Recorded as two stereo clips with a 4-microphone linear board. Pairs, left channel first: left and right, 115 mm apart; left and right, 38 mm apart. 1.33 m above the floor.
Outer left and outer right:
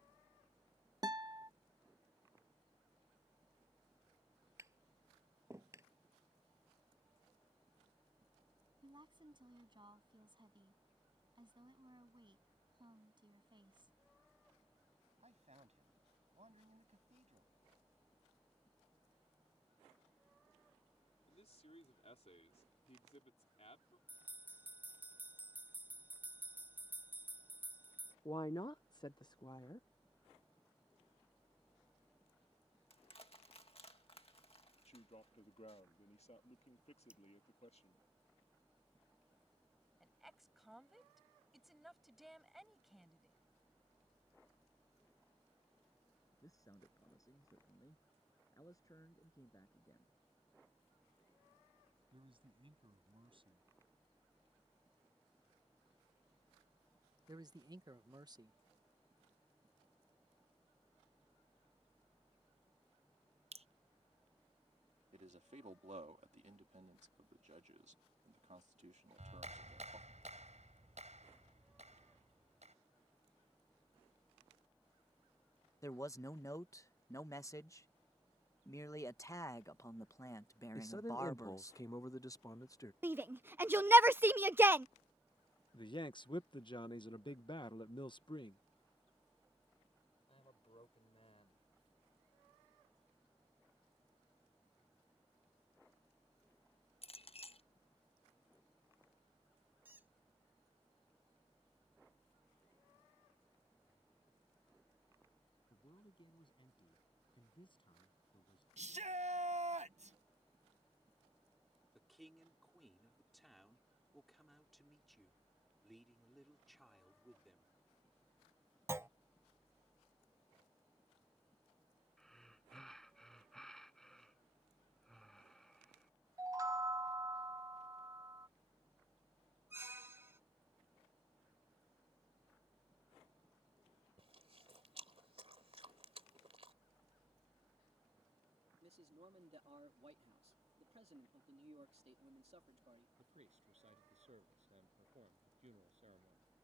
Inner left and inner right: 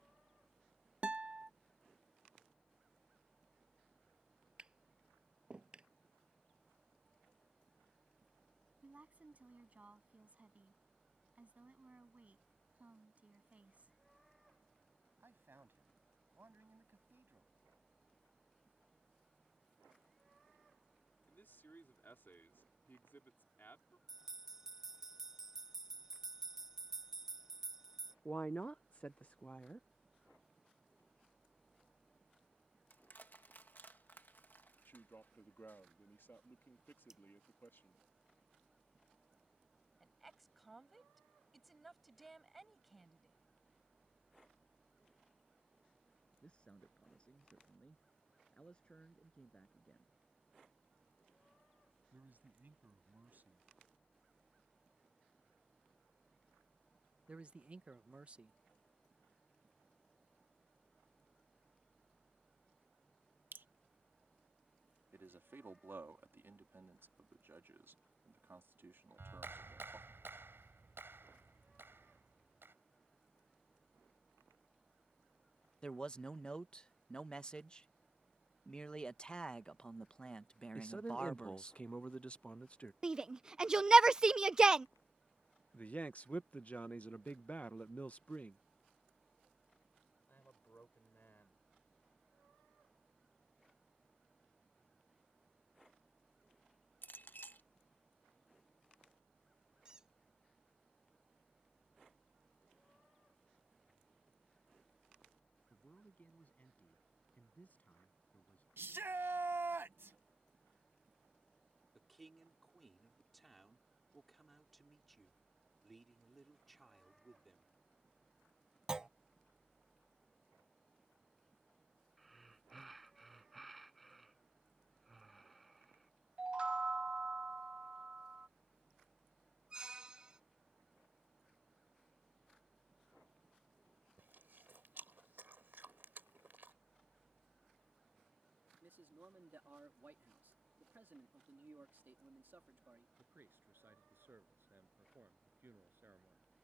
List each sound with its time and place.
1.0 s a guitar: 35° right (ahead or behind)
4.6 s tapping: 25° right (ahead or behind)
8.8 s a woman speaking: 40° right (ahead or behind)
15.2 s a man speaking: 75° right (ahead or behind)
21.3 s a man speaking: 65° left (ahead or behind)
24.1 s a bell: 15° right (ahead or behind)
28.2 s a woman speaking: 40° left (ahead or behind)
32.9 s crushing: 60° left (ahead or behind)
34.9 s a man speaking: 65° left (ahead or behind)
37.1 s dripping: 10° right (ahead or behind)
40.0 s a woman speaking: centre (ahead or behind)
46.4 s a man speaking: 30° left (ahead or behind)
52.1 s a man speaking: 50° right (ahead or behind)
57.3 s a man speaking: 35° right (ahead or behind)
63.5 s dripping: 65° right (ahead or behind)
65.1 s a man speaking: 85° right
69.2 s a clap: 85° right
75.8 s a man speaking: 25° left (ahead or behind)
80.8 s a man speaking: 30° left (ahead or behind)
83.0 s a shout: 20° right (ahead or behind)
85.7 s a man speaking: 45° left (ahead or behind)
90.3 s a man speaking: 60° left (ahead or behind)
97.0 s a clink: 60° left (ahead or behind)
99.8 s a squeak: 15° right (ahead or behind)
105.7 s a man speaking: 45° left (ahead or behind)
108.8 s a shout: 80° right
112.0 s a man speaking: centre (ahead or behind)
118.9 s a clunk: 20° right (ahead or behind)
122.2 s breathing: 5° left (ahead or behind)
126.4 s a chime: 30° right (ahead or behind)
129.7 s a squeak: 20° right (ahead or behind)
134.2 s chewing: 60° right (ahead or behind)
138.8 s a man speaking: 65° right (ahead or behind)
143.2 s a man speaking: 75° right (ahead or behind)